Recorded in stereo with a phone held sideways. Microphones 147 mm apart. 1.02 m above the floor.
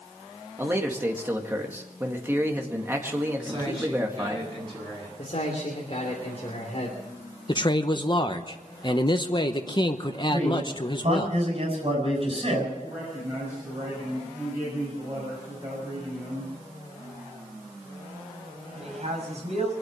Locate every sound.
0.6 s a man speaking: 15° right (ahead or behind), 1.8 m
3.4 s a man speaking: 35° right (ahead or behind), 9 m
5.2 s a man speaking: 45° left (ahead or behind), 3 m
7.5 s a man speaking: 35° left (ahead or behind), 0.8 m
10.3 s a man speaking: 45° right (ahead or behind), 6.5 m
12.8 s a man speaking: 20° right (ahead or behind), 7 m
18.8 s a woman speaking: 50° right (ahead or behind), 5.5 m